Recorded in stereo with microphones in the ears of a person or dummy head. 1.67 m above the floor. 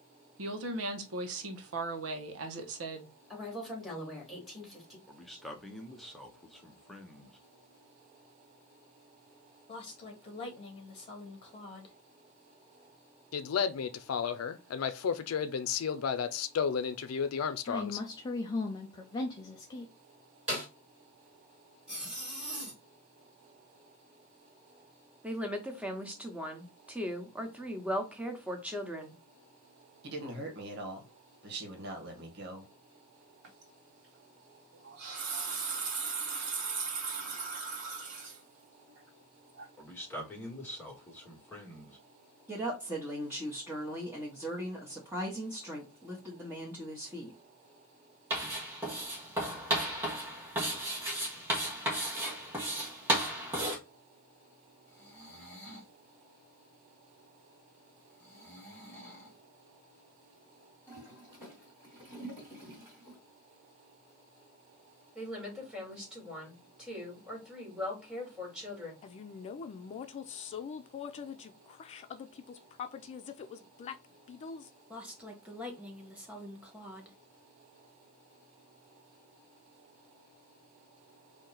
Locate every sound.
0.4 s a woman speaking: 75° right (ahead or behind), 1.3 m
3.3 s a woman speaking: centre (ahead or behind), 3 m
5.1 s a man speaking: centre (ahead or behind), 0.7 m
9.7 s a woman speaking: 30° left (ahead or behind), 2.0 m
13.3 s a man speaking: 85° left, 0.7 m
17.7 s a woman speaking: 25° left (ahead or behind), 0.7 m
20.5 s a snare drum: 10° right (ahead or behind), 3 m
21.9 s a zipper: 5° right (ahead or behind), 2.5 m
25.2 s a woman speaking: 5° right (ahead or behind), 1.0 m
30.0 s a man speaking: 60° right (ahead or behind), 1.6 m
33.4 s a running tap: 70° right (ahead or behind), 1.9 m
39.8 s a man speaking: 10° left (ahead or behind), 2.5 m
42.5 s a woman speaking: 10° right (ahead or behind), 0.8 m
48.3 s writing: 10° right (ahead or behind), 1.3 m
54.9 s snoring: 10° left (ahead or behind), 1.8 m
60.9 s a toilet flushing: 10° right (ahead or behind), 3 m
65.2 s a woman speaking: 5° right (ahead or behind), 3 m
69.0 s a woman speaking: 40° left (ahead or behind), 0.6 m
74.9 s a woman speaking: 10° right (ahead or behind), 1.3 m